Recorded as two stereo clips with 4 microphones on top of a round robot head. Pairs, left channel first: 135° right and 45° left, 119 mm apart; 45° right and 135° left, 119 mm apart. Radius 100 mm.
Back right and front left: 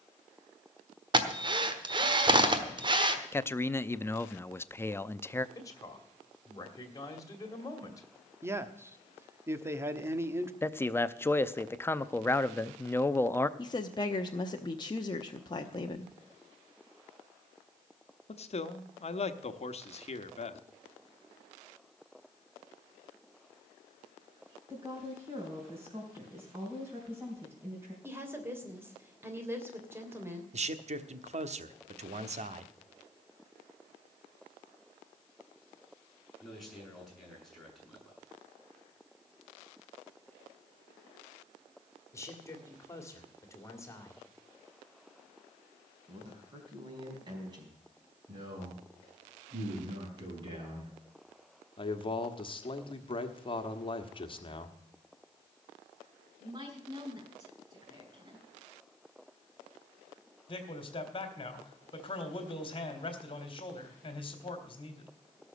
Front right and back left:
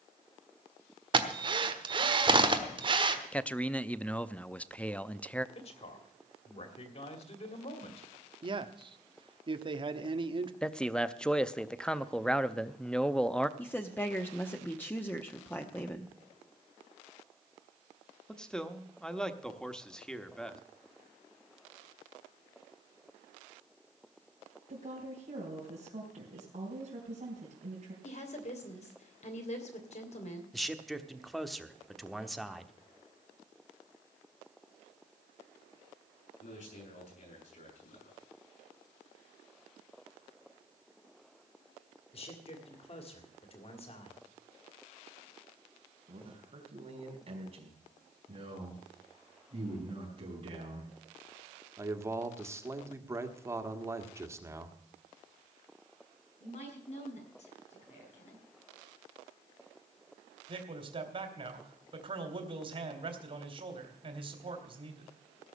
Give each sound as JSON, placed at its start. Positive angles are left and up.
{"t": 1.1, "sound": "a drill", "azimuth_deg": 90, "distance_m": 1.3}
{"t": 3.3, "sound": "a man speaking", "azimuth_deg": -105, "distance_m": 0.6}
{"t": 5.5, "sound": "a man speaking", "azimuth_deg": -75, "distance_m": 2.5}
{"t": 8.4, "sound": "a man speaking", "azimuth_deg": 105, "distance_m": 1.2}
{"t": 10.6, "sound": "a man speaking", "azimuth_deg": -115, "distance_m": 0.7}
{"t": 13.6, "sound": "a woman speaking", "azimuth_deg": -110, "distance_m": 1.0}
{"t": 18.3, "sound": "a man speaking", "azimuth_deg": -125, "distance_m": 1.2}
{"t": 24.7, "sound": "a woman speaking", "azimuth_deg": 110, "distance_m": 4.0}
{"t": 28.0, "sound": "a woman speaking", "azimuth_deg": -30, "distance_m": 3.0}
{"t": 30.5, "sound": "a man speaking", "azimuth_deg": 45, "distance_m": 1.2}
{"t": 36.4, "sound": "a man speaking", "azimuth_deg": -50, "distance_m": 7.5}
{"t": 42.1, "sound": "a man speaking", "azimuth_deg": -75, "distance_m": 2.5}
{"t": 46.1, "sound": "a man speaking", "azimuth_deg": 100, "distance_m": 4.5}
{"t": 48.3, "sound": "a man speaking", "azimuth_deg": 90, "distance_m": 5.0}
{"t": 51.8, "sound": "a man speaking", "azimuth_deg": -165, "distance_m": 1.5}
{"t": 56.4, "sound": "a woman speaking", "azimuth_deg": -15, "distance_m": 5.0}
{"t": 60.5, "sound": "a man speaking", "azimuth_deg": 170, "distance_m": 2.0}